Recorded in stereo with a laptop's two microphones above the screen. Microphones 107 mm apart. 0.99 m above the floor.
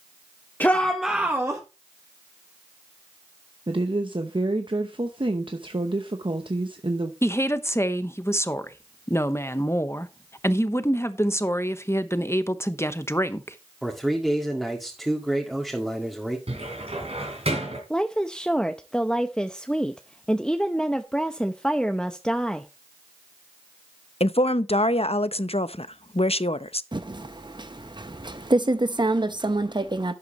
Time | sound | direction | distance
0.6 | a shout | 20° left (ahead or behind) | 1.5 m
3.7 | a woman speaking | 50° right (ahead or behind) | 0.8 m
7.2 | a woman speaking | 25° left (ahead or behind) | 1.0 m
13.8 | a man speaking | 5° right (ahead or behind) | 1.9 m
16.5 | a cupboard door | 70° right (ahead or behind) | 3 m
17.9 | a woman speaking | 5° left (ahead or behind) | 0.7 m
24.2 | a woman speaking | 70° left (ahead or behind) | 0.6 m
26.9 | typing on a keyboard | 45° right (ahead or behind) | 0.6 m